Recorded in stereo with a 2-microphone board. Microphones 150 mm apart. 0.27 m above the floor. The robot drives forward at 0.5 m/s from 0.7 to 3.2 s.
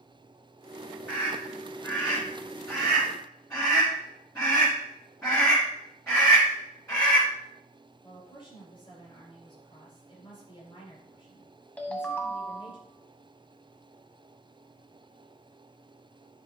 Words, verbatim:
While a portion of the southern army was across, it must be a minor portion, and certainly the major.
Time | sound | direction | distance
1.1 | a scream | 20° left (ahead or behind) | 2.5 m
8.0 | a woman speaking | 35° left (ahead or behind) | 5.5 m
11.8 | a ringtone | 10° left (ahead or behind) | 1.4 m